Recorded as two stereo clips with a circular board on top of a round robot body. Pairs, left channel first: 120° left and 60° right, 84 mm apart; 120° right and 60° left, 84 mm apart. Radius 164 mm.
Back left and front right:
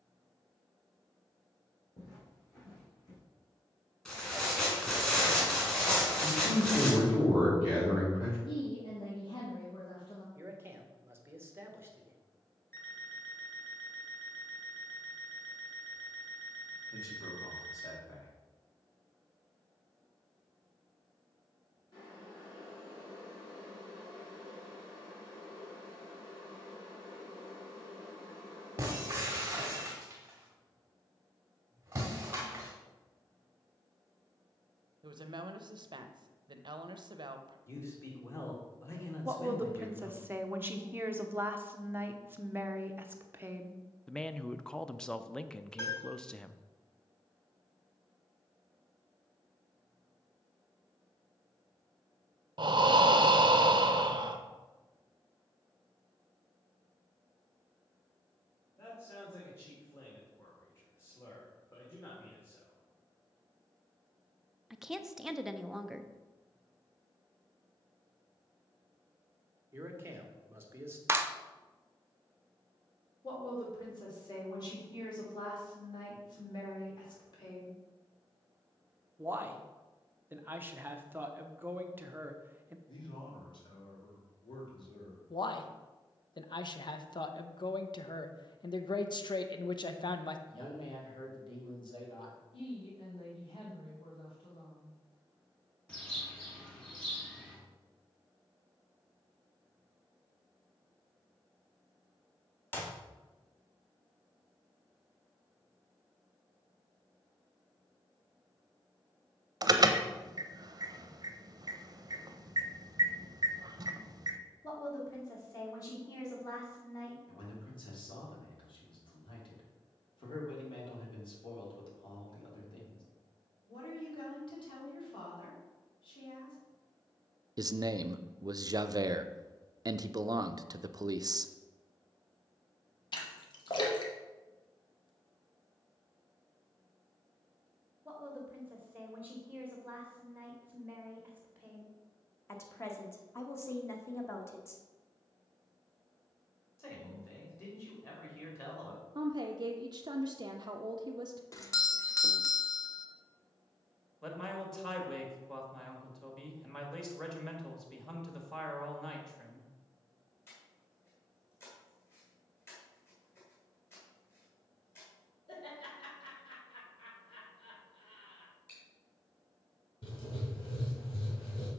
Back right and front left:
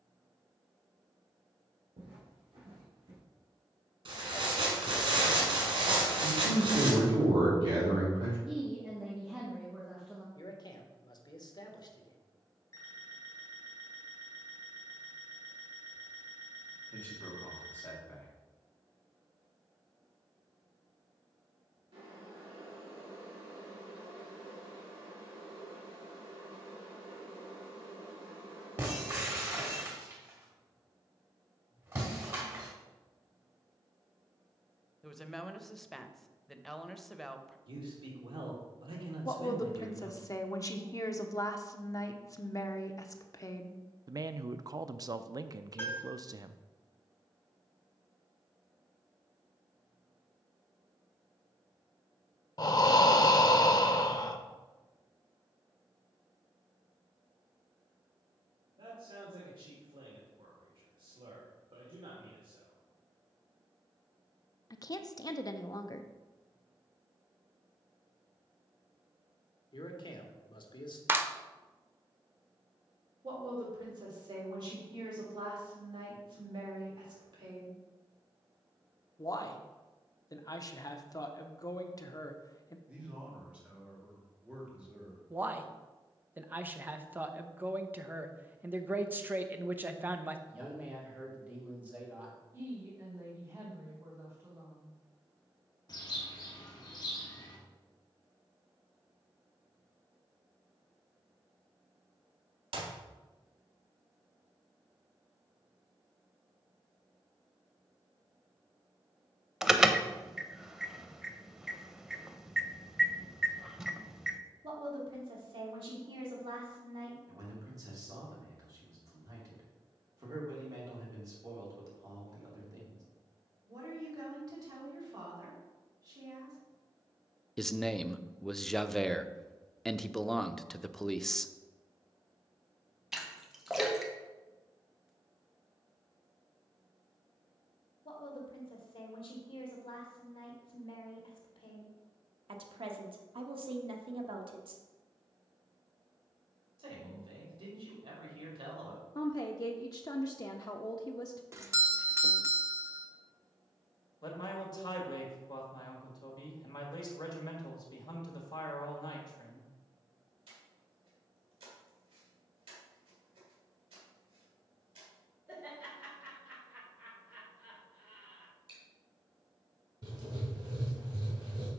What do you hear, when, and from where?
2.0 s footsteps: 70° left, 3.5 m; by 3.2 s 80° left, 4 m
4.0 s tearing paper: 40° left, 2 m
6.2 s a man speaking: 75° left, 3 m
8.4 s a woman speaking: 145° left, 1.4 m
10.3 s a man speaking: 115° right, 1.4 m
12.7 s an alarm clock: 175° right, 1.1 m
16.9 s a man speaking: 170° left, 2 m
21.9 s boiling: 75° left, 2.5 m
28.8 s breaking glass: straight ahead, 0.8 m
35.0 s a woman speaking: 35° right, 0.6 m
37.7 s a man speaking: 65° left, 1.9 m
39.2 s a woman speaking: 110° right, 1.0 m
44.1 s a man speaking: 40° left, 0.6 m
45.8 s a piano: 175° left, 3 m
52.6 s breathing: 80° right, 0.7 m
58.8 s a man speaking: 60° left, 2.0 m
64.7 s a woman speaking: 145° right, 0.7 m
69.7 s a man speaking: 120° right, 1.4 m
71.1 s a clap: 5° right, 0.7 m
73.2 s a woman speaking: 85° left, 3.5 m
79.2 s a man speaking: 115° right, 1.0 m
82.9 s a man speaking: 135° left, 2.5 m
85.3 s a man speaking: 125° left, 0.8 m
90.5 s a man speaking: 130° left, 2.5 m
92.5 s a woman speaking: 120° left, 2.5 m
95.9 s a bird: 160° right, 1.4 m
102.7 s a clap: 50° left, 1.6 m
109.6 s an alarm: 25° right, 0.7 m
114.6 s a woman speaking: 75° left, 3 m
117.3 s a man speaking: 105° left, 2.5 m
123.7 s a woman speaking: 105° left, 2.5 m
127.6 s a man speaking: 35° right, 0.5 m
133.1 s a splash: 145° left, 1.2 m
138.1 s a woman speaking: 130° right, 1.5 m
142.5 s a woman speaking: 60° left, 1.2 m
146.8 s a man speaking: 60° left, 3 m
149.2 s a woman speaking: 85° right, 0.6 m
151.5 s a doorbell: 95° left, 1.0 m
154.2 s a man speaking: 155° right, 1.7 m
160.5 s breathing: 55° left, 2 m
165.5 s laughter: 125° left, 3 m
168.7 s chewing: 50° left, 3 m
170.0 s writing: 100° left, 2.0 m